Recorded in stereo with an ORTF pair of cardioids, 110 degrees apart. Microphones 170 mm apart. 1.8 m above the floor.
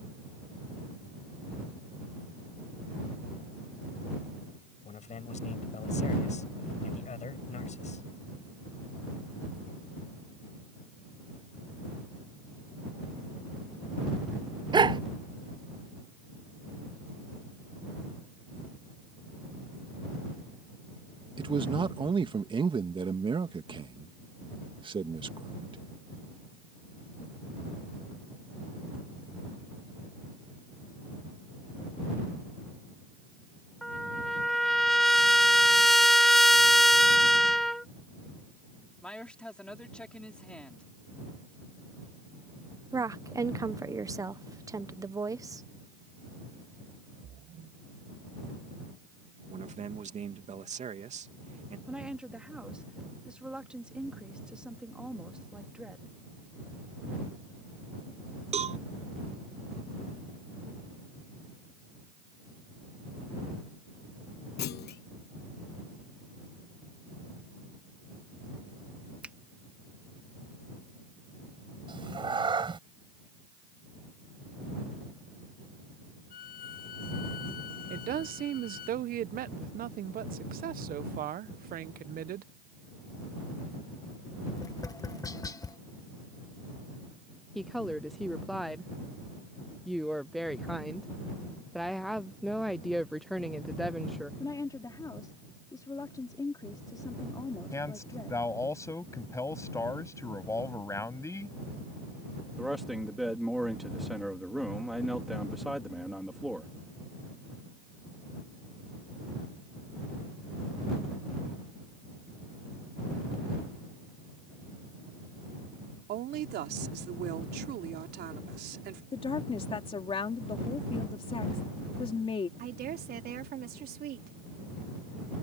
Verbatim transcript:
One of them was named Belisarius, and the other Narses. It was not only from England that America came, said Miss Grunt. Meyerst has another check in his hand. Rock and comfort yourself, tempted the voice. One of them was named Belisarius, and when I entered the house, this reluctance increased to something almost like dread. It does seem as though he had met with nothing but success so far, Frank admitted. He colored as he replied, "You are very kind, but I have no idea of returning into Devonshire." When I entered the house, this reluctance increased to something almost Canst like dread. Thou also compel stars to revolve around thee? Thrusting the bed more into the center of the room, I knelt down beside the man on the floor. Only thus is the will truly autonomous, and the darkness that surrounded the whole field of sex was made. I dare say they are for Mister Sweet.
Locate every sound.
4.8 s a man speaking: 40° left
14.7 s a dog barking: 25° right
21.4 s a man speaking: 30° right
33.8 s a trumpet: straight ahead
39.0 s a man speaking: 5° left
42.9 s a woman speaking: 20° right
47.2 s a splash: 60° right
49.5 s a man speaking: 40° right
51.9 s a woman speaking: 5° right
58.5 s a cowbell: 40° right
64.6 s a clunk: 70° left
69.2 s a finger snap: 5° right
71.9 s a cat meowing: 25° right
76.3 s a violin: 60° left
77.9 s a woman speaking: 55° right
84.5 s tapping: 20° left
87.5 s a woman speaking: straight ahead
94.4 s a woman speaking: 20° left
97.7 s a man speaking: 15° left
102.6 s a man speaking: straight ahead
116.1 s a woman speaking: 70° right
119.1 s a woman speaking: 35° left
122.6 s a woman speaking: 60° right